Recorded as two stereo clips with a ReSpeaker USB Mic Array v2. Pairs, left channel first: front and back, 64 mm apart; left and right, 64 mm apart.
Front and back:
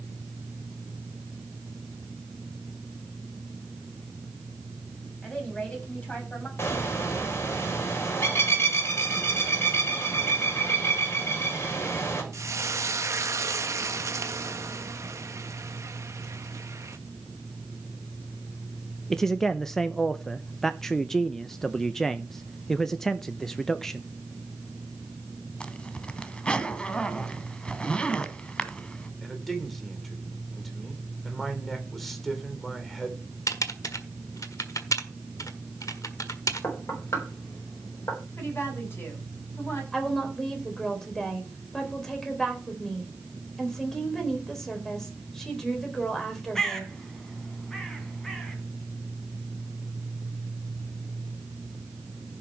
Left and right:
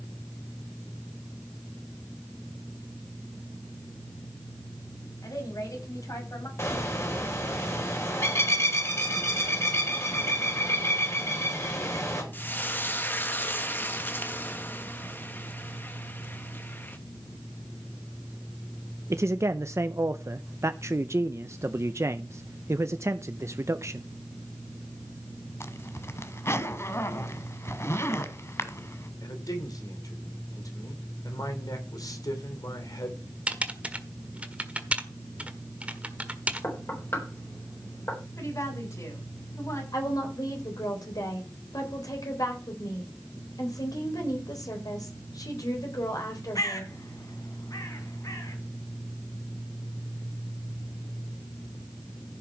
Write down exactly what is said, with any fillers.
I didn't rate it. Can you try for a month? It is again the same author, that true genius, W. James, who has attempted this reduction. And a dignity entered into me, and my neck was stiffened, my head... Pretty badly, too. What? I will not leave the girl today, but will take her back with me. And sinking beneath the surface, she drew the girl after her.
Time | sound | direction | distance
5.2 | a woman speaking | 75° left | 6 m
6.6 | a bird | 50° left | 4 m
12.3 | frying | 145° left | 1.2 m
19.1 | a man speaking | 80° right | 0.6 m
25.6 | a zipper | 70° left | 1.3 m
29.2 | a man speaking | 85° left | 3 m
33.5 | typing on a keyboard | 20° right | 1.5 m
36.6 | knocking | 45° left | 4.5 m
38.4 | a woman speaking | 55° left | 9.5 m
39.9 | a woman speaking | 85° left | 4 m
46.5 | a bird | 80° left | 2.5 m